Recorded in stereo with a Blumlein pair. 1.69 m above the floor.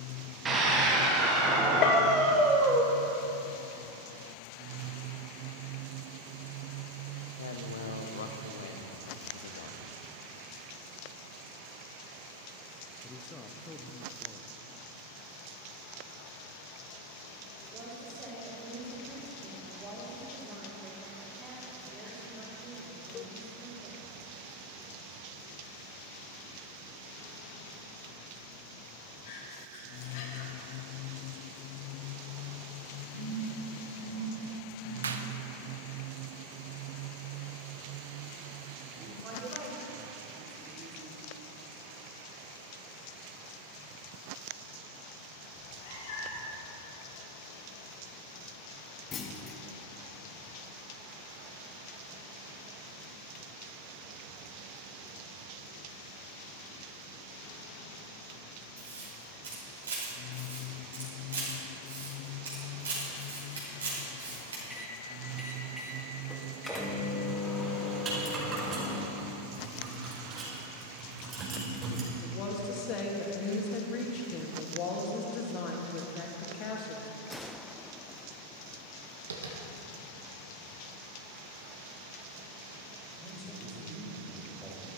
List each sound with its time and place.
0.5 s a scream: 20° right, 2.0 m; by 2.8 s 25° right, 4 m
1.8 s a bell: 35° left, 1.2 m
7.4 s a man speaking: 60° left, 1.1 m
13.0 s a man speaking: 15° left, 1.0 m
17.6 s a woman speaking: 25° right, 4 m
23.1 s a cowbell: 30° left, 0.7 m
29.2 s breathing: 50° left, 2 m
33.1 s a phone buzzing: 70° right, 4 m
35.0 s a clap: 70° right, 0.8 m
39.0 s a woman speaking: 30° right, 4.5 m
45.5 s a cat meowing: 55° left, 3.5 m
49.1 s a clunk: 25° left, 1.3 m
58.8 s a camera shutter: 70° right, 5 m
64.7 s a microwave: 5° left, 2.5 m
68.0 s a rattle: 25° right, 5 m
72.2 s a woman speaking: 40° left, 2.5 m
77.3 s a gunshot: 5° left, 0.6 m
79.3 s tapping: 70° right, 1.6 m
83.2 s a man speaking: 10° left, 3 m